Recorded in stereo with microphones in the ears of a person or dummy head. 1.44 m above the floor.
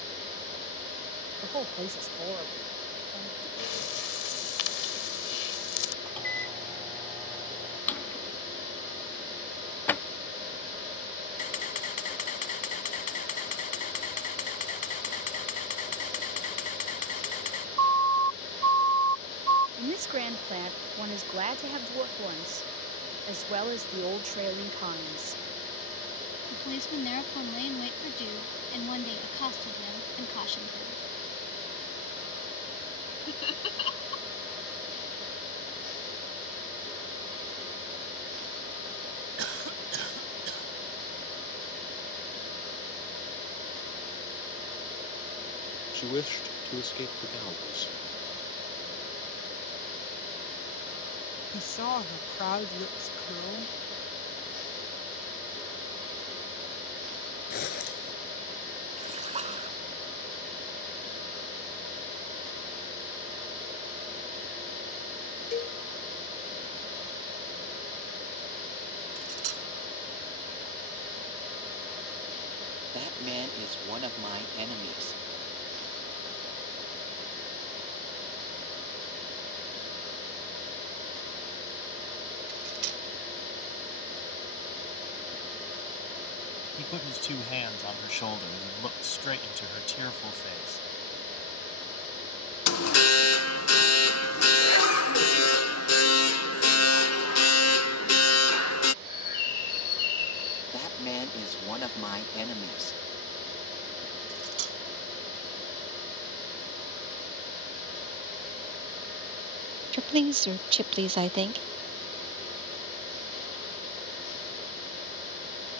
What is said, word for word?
The whole place is horrible. Um, In this grand plant, one is glad to have dwarf ones, as well as the old trailing kinds. The policemen thereupon lay in wait for Dew, and one day accosted him and cautioned him. She wished to escape the gallows. He saw her proud lips curl. That man is one of my enemies. He put his two hands on her shoulders and looked straight into her tearful face. That man is one of my enemies. Tripley's or Chipley's, I think.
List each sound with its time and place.
1.4 s a woman speaking: 30° right (ahead or behind); by 3.5 s 20° right (ahead or behind)
3.6 s breathing: 75° left (ahead or behind)
6.0 s a microwave: 10° left (ahead or behind)
7.9 s a drawer: 10° left (ahead or behind)
11.4 s a camera shutter: 40° left (ahead or behind)
17.8 s a siren: 85° right; by 19.7 s 90° right
19.8 s a woman speaking: 35° right (ahead or behind)
26.5 s a woman speaking: 40° left (ahead or behind)
33.3 s laughter: 30° left (ahead or behind)
39.4 s a cough: 75° right (ahead or behind)
45.9 s a man speaking: 20° left (ahead or behind)
51.5 s a woman speaking: 45° left (ahead or behind)
57.5 s a zipper: 50° left (ahead or behind)
59.0 s a splash: 35° right (ahead or behind)
65.5 s a cowbell: 35° left (ahead or behind)
69.2 s cutlery clinking: 85° right
72.9 s a man speaking: 35° right (ahead or behind)
82.5 s cutlery clinking: 65° right (ahead or behind)
86.8 s a man speaking: 30° left (ahead or behind)
92.7 s an alarm: 85° left
99.0 s a bird: 50° left (ahead or behind)
100.7 s a man speaking: 20° left (ahead or behind)
104.3 s cutlery clinking: 80° right
109.9 s a woman speaking: 30° right (ahead or behind)